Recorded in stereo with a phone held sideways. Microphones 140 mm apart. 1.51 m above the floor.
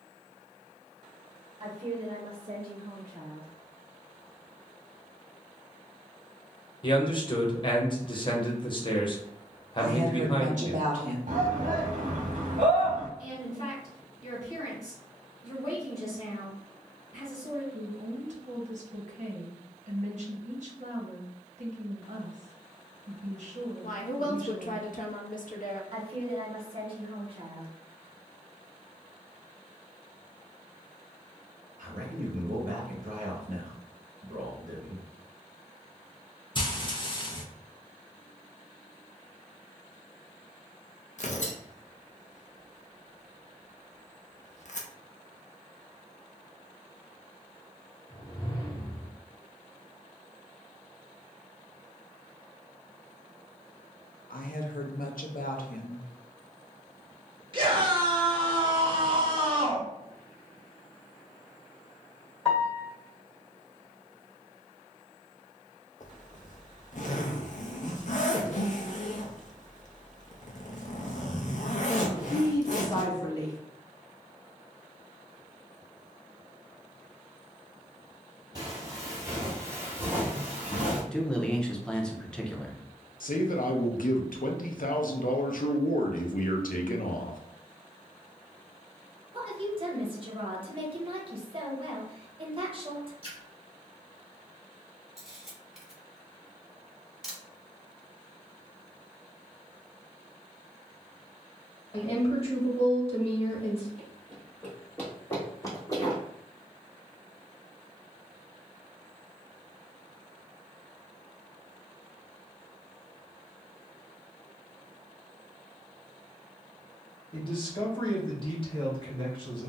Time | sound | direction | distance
1.6 | a woman speaking | 40° right (ahead or behind) | 1.0 m
6.8 | a man speaking | 35° left (ahead or behind) | 0.8 m
9.8 | a woman speaking | 60° right (ahead or behind) | 0.8 m
11.3 | a shout | 65° right (ahead or behind) | 1.0 m
13.2 | a woman speaking | 45° left (ahead or behind) | 1.3 m
17.7 | a woman speaking | 60° right (ahead or behind) | 1.2 m
23.8 | a woman speaking | 70° left (ahead or behind) | 0.7 m
25.9 | a woman speaking | 40° right (ahead or behind) | 1.1 m
31.8 | a man speaking | 75° right (ahead or behind) | 0.9 m
36.5 | frying | 35° left (ahead or behind) | 0.6 m
41.2 | tearing paper | 60° left (ahead or behind) | 0.6 m
48.1 | a whoosh | 25° left (ahead or behind) | 0.8 m
54.3 | a woman speaking | 85° left | 0.6 m
57.5 | a scream | 35° right (ahead or behind) | 0.8 m
62.5 | a piano | centre (ahead or behind) | 1.3 m
66.0 | a zipper | 60° left (ahead or behind) | 0.6 m
72.0 | a woman speaking | 25° left (ahead or behind) | 1.2 m
78.5 | footsteps | 25° right (ahead or behind) | 1.6 m
81.1 | a man speaking | 5° left (ahead or behind) | 0.6 m
83.2 | a man speaking | 75° left (ahead or behind) | 0.6 m
89.3 | a woman speaking | 40° right (ahead or behind) | 1.1 m
93.2 | a splash | 40° left (ahead or behind) | 1.6 m
95.2 | a camera shutter | 5° right (ahead or behind) | 1.2 m
101.9 | a woman speaking | 40° left (ahead or behind) | 1.2 m
104.0 | running footsteps | 5° right (ahead or behind) | 1.6 m
117.3 | a man speaking | 35° left (ahead or behind) | 1.2 m